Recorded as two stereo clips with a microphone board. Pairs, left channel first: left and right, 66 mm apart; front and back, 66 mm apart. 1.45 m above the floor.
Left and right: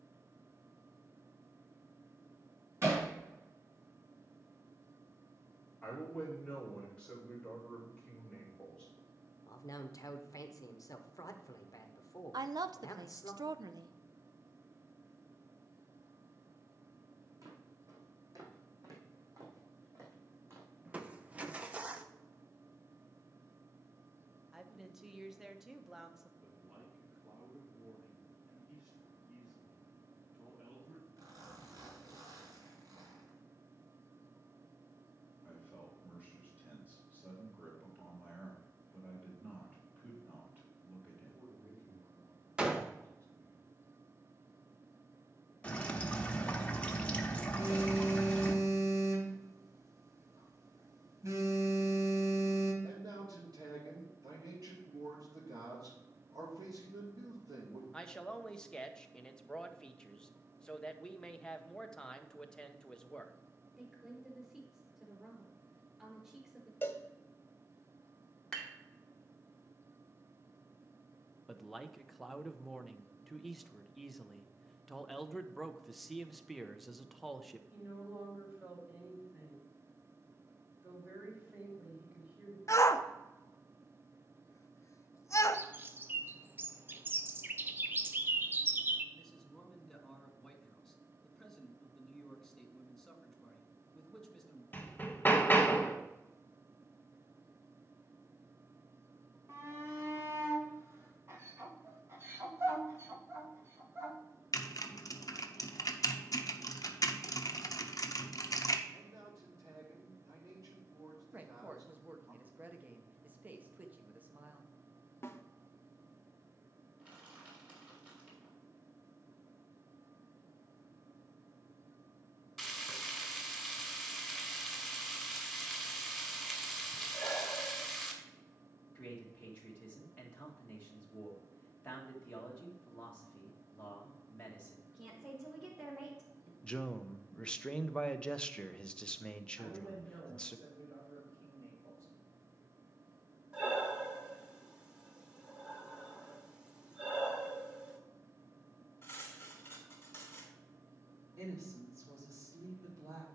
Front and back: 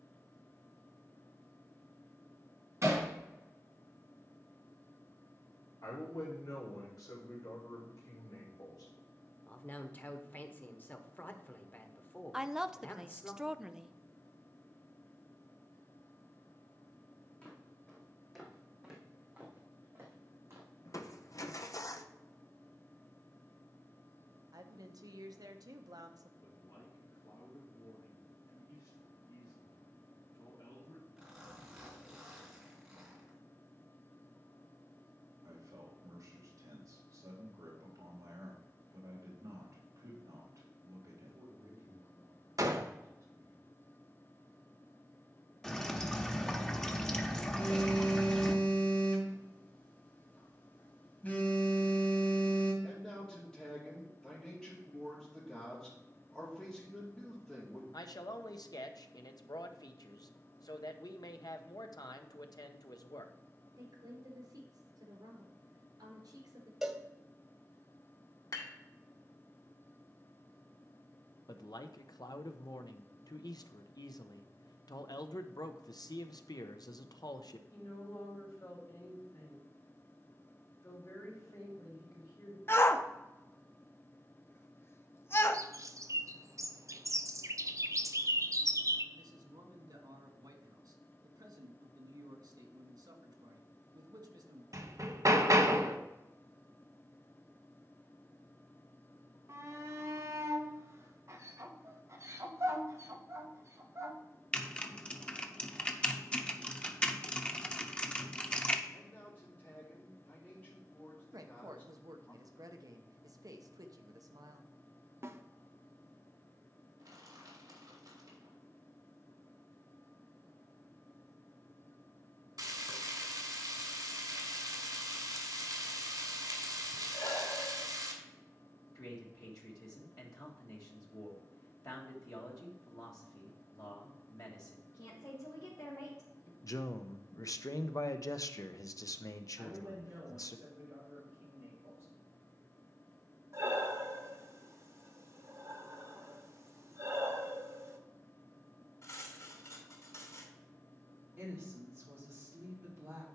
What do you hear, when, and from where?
2.8 s hammering: 135° right, 4.5 m
5.8 s a man speaking: 15° left, 3 m
9.5 s a man speaking: 60° left, 1.0 m
12.3 s a woman speaking: 95° right, 0.6 m
17.4 s footsteps: 65° right, 3.5 m; by 20.7 s 140° right, 3.5 m
20.9 s crushing: 25° right, 0.7 m
24.5 s a woman speaking: 175° right, 0.9 m
26.4 s a man speaking: 15° right, 2 m
31.2 s a zipper: 100° right, 3.5 m
35.4 s a man speaking: 155° right, 1.9 m
41.2 s a man speaking: 135° right, 5 m
42.6 s a gunshot: 165° right, 1.0 m
45.6 s dripping: 65° left, 1.0 m
47.5 s a phone buzzing: 60° right, 2 m
52.8 s a man speaking: 80° right, 3 m
57.9 s a man speaking: 10° left, 0.9 m
63.8 s a woman speaking: 170° right, 4 m
66.8 s a cowbell: 105° left, 1.3 m
68.5 s dishes clattering: 10° left, 2.5 m
71.5 s a man speaking: straight ahead, 0.8 m
77.7 s a woman speaking: 25° right, 4.5 m
82.7 s a shout: 50° left, 0.7 m
85.5 s a bird: 145° right, 0.6 m
89.1 s a man speaking: 175° left, 2 m
94.7 s hammering: 155° left, 1.2 m
99.5 s a shout: 135° right, 1.9 m
104.5 s typing on a keyboard: 70° left, 0.8 m
108.9 s a man speaking: 65° right, 3 m
111.3 s a woman speaking: 155° right, 0.9 m
115.2 s a snare drum: 140° left, 0.6 m
117.0 s crushing: 160° right, 3 m
122.6 s frying: 175° right, 2.5 m
127.1 s breathing: 25° left, 3 m
128.9 s a man speaking: 25° left, 1.6 m
134.9 s a woman speaking: 15° right, 2.5 m
136.6 s a man speaking: 15° left, 0.6 m
139.6 s a man speaking: 130° right, 5 m
143.5 s breathing: 160° right, 1.5 m
149.0 s cutlery clinking: 35° left, 3 m
151.4 s a woman speaking: 125° right, 4 m